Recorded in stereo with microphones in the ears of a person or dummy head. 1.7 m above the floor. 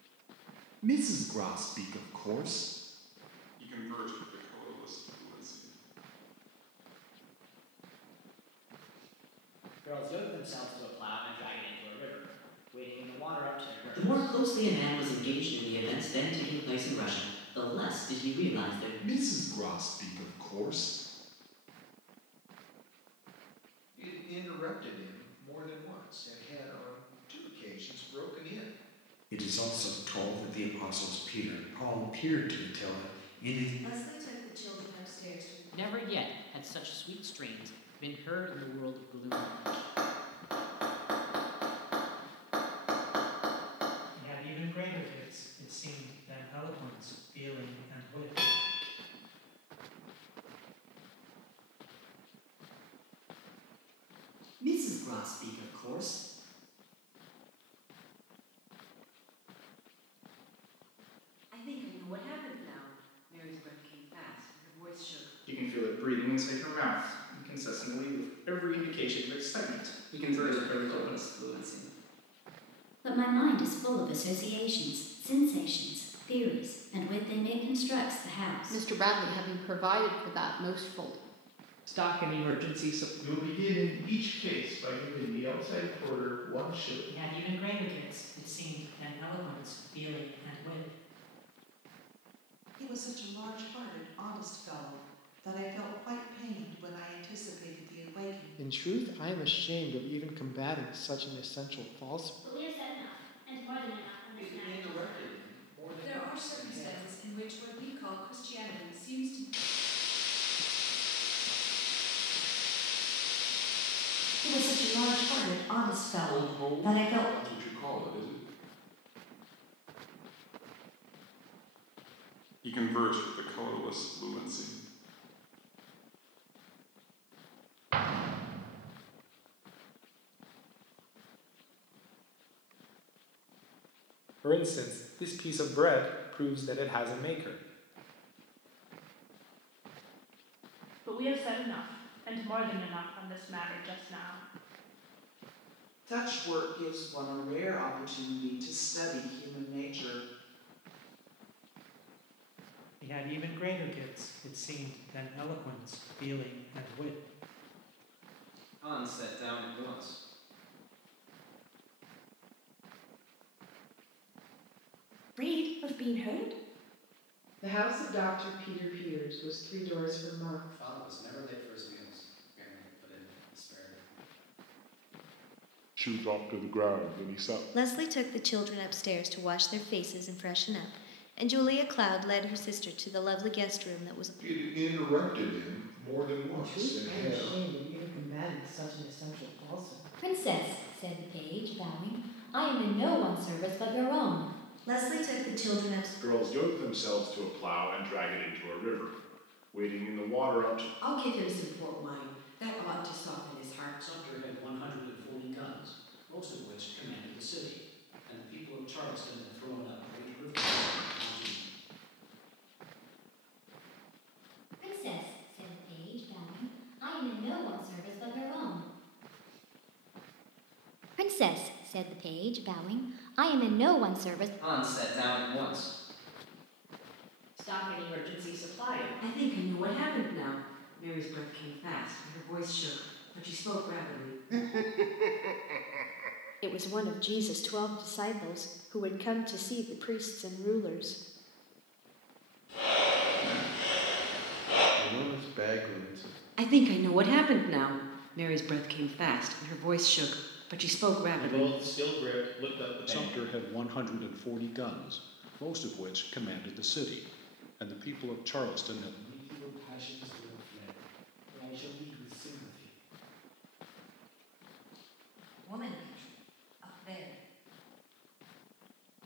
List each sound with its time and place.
0.8 s a man speaking: 45° right (ahead or behind), 0.6 m
3.6 s a man speaking: 70° right (ahead or behind), 2 m
9.8 s a man speaking: 35° left (ahead or behind), 1.2 m
13.9 s a man speaking: 75° left (ahead or behind), 4 m
19.0 s a man speaking: 40° left (ahead or behind), 1.7 m
24.0 s a man speaking: 75° left (ahead or behind), 3.5 m
29.3 s a man speaking: 60° left (ahead or behind), 1.4 m
33.8 s a woman speaking: 80° left, 3.5 m
35.7 s a man speaking: 80° left, 0.9 m
39.3 s tapping: 10° right (ahead or behind), 2 m
44.1 s a man speaking: 45° left (ahead or behind), 4 m
48.4 s a bell: 5° left (ahead or behind), 1.4 m
54.6 s a man speaking: 70° right (ahead or behind), 3.5 m
61.5 s a woman speaking: centre (ahead or behind), 2 m
65.5 s a man speaking: 80° left, 2 m
70.1 s a man speaking: 65° right (ahead or behind), 1.5 m
73.0 s a woman speaking: 60° left (ahead or behind), 1.7 m
78.7 s a woman speaking: 25° right (ahead or behind), 1.0 m
81.9 s a woman speaking: 70° right (ahead or behind), 0.8 m
83.2 s a man speaking: 85° left, 2.5 m
87.1 s a man speaking: 75° left (ahead or behind), 3.5 m
92.8 s a woman speaking: 90° right, 2 m
98.6 s a man speaking: 25° left (ahead or behind), 0.7 m
102.4 s a woman speaking: 60° left (ahead or behind), 2.5 m
104.3 s a man speaking: 40° right (ahead or behind), 1.9 m
106.0 s a woman speaking: 65° left (ahead or behind), 3.5 m
109.5 s a hiss: 50° left (ahead or behind), 0.6 m
114.4 s a woman speaking: 25° left (ahead or behind), 2 m
116.3 s a woman speaking: 75° left (ahead or behind), 4 m
122.6 s a man speaking: 25° left (ahead or behind), 1.1 m
127.9 s an explosion: 45° right (ahead or behind), 0.6 m
134.4 s a man speaking: 25° left (ahead or behind), 0.6 m
141.1 s a woman speaking: 15° right (ahead or behind), 1.2 m
146.1 s a woman speaking: 70° left (ahead or behind), 3.5 m
153.0 s a man speaking: 50° left (ahead or behind), 0.8 m
158.8 s a man speaking: 70° right (ahead or behind), 3 m
165.4 s a woman speaking: 5° right (ahead or behind), 1.3 m
167.6 s a woman speaking: 45° left (ahead or behind), 1.3 m
170.7 s a man speaking: 45° left (ahead or behind), 4 m
176.0 s a man speaking: 25° right (ahead or behind), 0.6 m
177.7 s a woman speaking: 60° left (ahead or behind), 0.5 m
184.4 s a man speaking: 50° right (ahead or behind), 2.5 m
186.5 s a man speaking: 40° right (ahead or behind), 0.9 m
190.2 s a woman speaking: 20° left (ahead or behind), 1.7 m
194.9 s a woman speaking: 65° right (ahead or behind), 1.4 m
196.2 s a man speaking: 5° left (ahead or behind), 3 m
201.0 s a woman speaking: 70° left (ahead or behind), 2 m
204.0 s a man speaking: 75° left (ahead or behind), 3 m
210.6 s a gunshot: 5° left (ahead or behind), 0.7 m
214.8 s a woman speaking: 50° left (ahead or behind), 4.5 m
221.2 s a woman speaking: 60° right (ahead or behind), 0.5 m
224.6 s a man speaking: 75° left (ahead or behind), 4 m
227.6 s a woman speaking: 30° left (ahead or behind), 3 m
229.2 s a woman speaking: 85° left, 2.5 m
234.5 s laughter: 55° right (ahead or behind), 0.6 m
236.6 s a woman speaking: 20° left (ahead or behind), 0.8 m
242.7 s breathing: 65° left (ahead or behind), 2.5 m
245.0 s a man speaking: 30° right (ahead or behind), 0.9 m
246.6 s a woman speaking: 50° right (ahead or behind), 0.8 m
251.4 s a man speaking: 10° left (ahead or behind), 1.5 m
253.1 s a man speaking: 15° left (ahead or behind), 0.7 m
259.2 s a man speaking: 35° right (ahead or behind), 3.5 m
265.7 s a woman speaking: 5° right (ahead or behind), 2.5 m